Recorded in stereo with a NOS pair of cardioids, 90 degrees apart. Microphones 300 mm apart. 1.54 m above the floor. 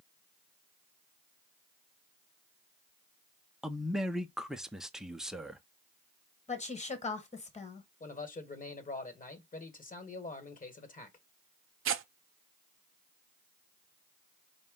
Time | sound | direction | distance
3.6 | a man speaking | straight ahead | 0.6 m
6.5 | a woman speaking | 25° left | 1.3 m
8.0 | a man speaking | 30° left | 1.3 m
11.8 | tearing paper | 45° right | 0.6 m